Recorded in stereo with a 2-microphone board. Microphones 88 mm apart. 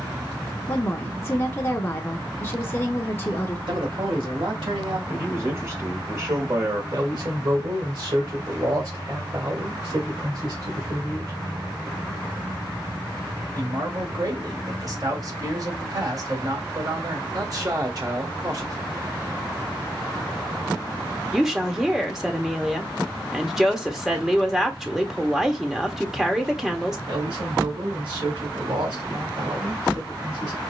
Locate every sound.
0.7 s a woman speaking: 30° left (ahead or behind), 1.2 m
3.7 s a man speaking: 70° right (ahead or behind), 1.9 m
5.1 s a man speaking: 45° right (ahead or behind), 1.7 m
6.9 s a man speaking: 55° right (ahead or behind), 2 m
13.6 s a man speaking: 50° right (ahead or behind), 2 m
17.3 s a man speaking: 45° right (ahead or behind), 1.2 m
21.3 s a woman speaking: 5° right (ahead or behind), 1.2 m
27.1 s a man speaking: 75° right (ahead or behind), 3 m